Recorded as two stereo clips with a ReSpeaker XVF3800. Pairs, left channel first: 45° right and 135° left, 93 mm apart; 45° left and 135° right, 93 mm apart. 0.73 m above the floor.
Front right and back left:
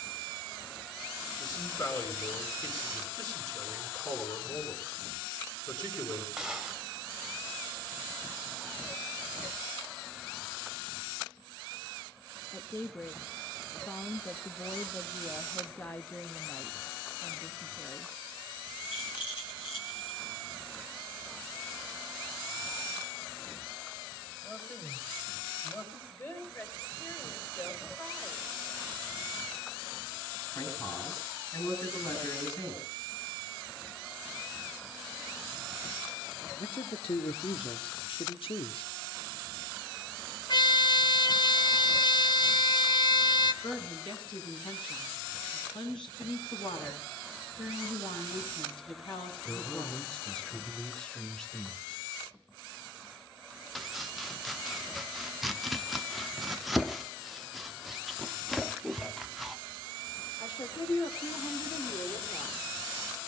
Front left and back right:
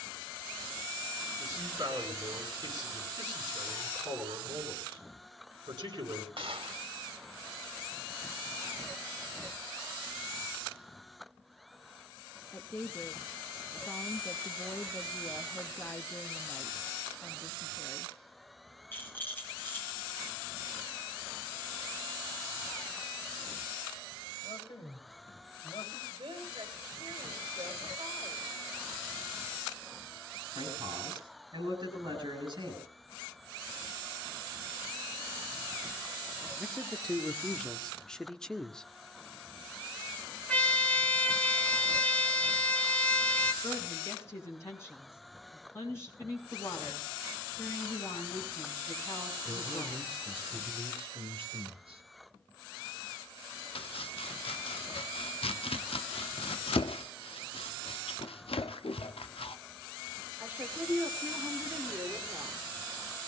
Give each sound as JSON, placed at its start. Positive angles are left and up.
{"t": 1.4, "sound": "a man speaking", "azimuth_deg": -90, "distance_m": 8.5}
{"t": 6.4, "sound": "a gunshot", "azimuth_deg": -140, "distance_m": 1.7}
{"t": 12.5, "sound": "a woman speaking", "azimuth_deg": 0, "distance_m": 0.6}
{"t": 18.9, "sound": "a rattle", "azimuth_deg": -25, "distance_m": 5.0}
{"t": 24.4, "sound": "a man speaking", "azimuth_deg": 20, "distance_m": 3.5}
{"t": 26.1, "sound": "a woman speaking", "azimuth_deg": -105, "distance_m": 4.0}
{"t": 30.6, "sound": "a man speaking", "azimuth_deg": -95, "distance_m": 10.0}
{"t": 36.6, "sound": "a man speaking", "azimuth_deg": -40, "distance_m": 1.2}
{"t": 40.5, "sound": "a trumpet", "azimuth_deg": -30, "distance_m": 1.3}
{"t": 43.6, "sound": "a woman speaking", "azimuth_deg": -15, "distance_m": 6.0}
{"t": 49.4, "sound": "a man speaking", "azimuth_deg": -125, "distance_m": 2.5}
{"t": 53.8, "sound": "chopping", "azimuth_deg": 45, "distance_m": 0.7}
{"t": 60.4, "sound": "a woman speaking", "azimuth_deg": -70, "distance_m": 2.5}